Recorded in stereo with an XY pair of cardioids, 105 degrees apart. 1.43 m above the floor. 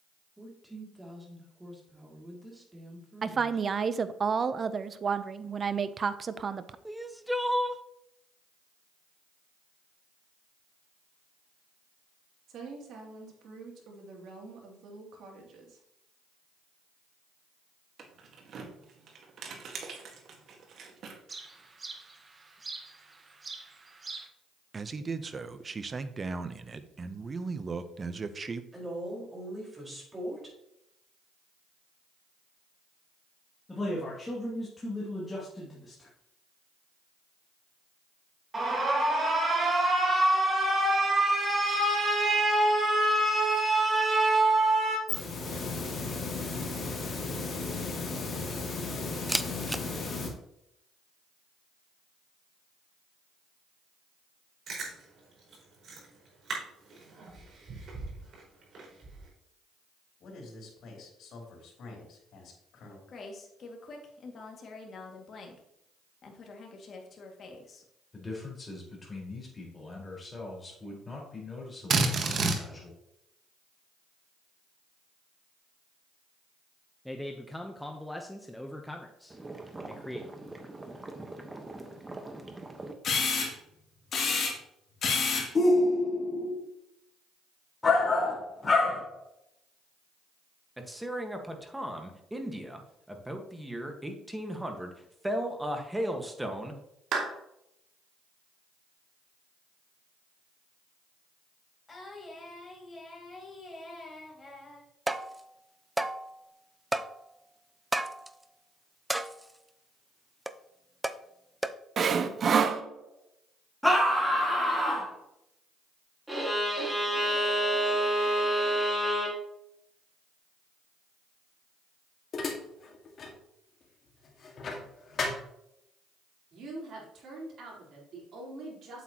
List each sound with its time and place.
0.4 s a woman speaking: 10° right, 3 m
3.2 s a woman speaking: 40° right, 0.7 m
6.8 s crying: 5° right, 0.5 m
12.5 s a woman speaking: 65° right, 3 m
18.0 s keys jangling: 60° right, 1.8 m
21.3 s a bird: 25° right, 1.3 m
24.7 s a man speaking: 30° right, 0.8 m
28.7 s a woman speaking: 20° right, 5 m
33.7 s a man speaking: 15° left, 2.5 m
38.5 s an alarm: 25° right, 2.5 m
45.1 s a hiss: 40° left, 3 m
49.3 s a camera shutter: 5° right, 0.5 m
54.7 s chewing: 50° right, 5 m
60.2 s a man speaking: 70° left, 4 m
63.1 s a woman speaking: 50° left, 2.5 m
68.1 s a man speaking: 25° left, 4.5 m
71.9 s a drill: 45° right, 1.5 m
77.0 s a man speaking: 5° left, 0.9 m
79.3 s boiling: 15° right, 1.3 m
83.0 s a camera shutter: 50° left, 3 m
85.5 s a shout: 35° left, 4 m
87.8 s a shout: 25° left, 4.5 m
90.8 s a man speaking: 5° right, 1.6 m
97.1 s a clap: 65° right, 2.5 m
101.9 s singing: 25° left, 3.5 m
105.1 s tapping: 10° right, 0.6 m
112.0 s sawing: 45° right, 0.7 m
113.8 s a scream: 5° left, 3 m
116.3 s a violin: 10° right, 3 m
122.3 s dishes clattering: 50° left, 1.8 m
126.5 s a woman speaking: 55° right, 4.5 m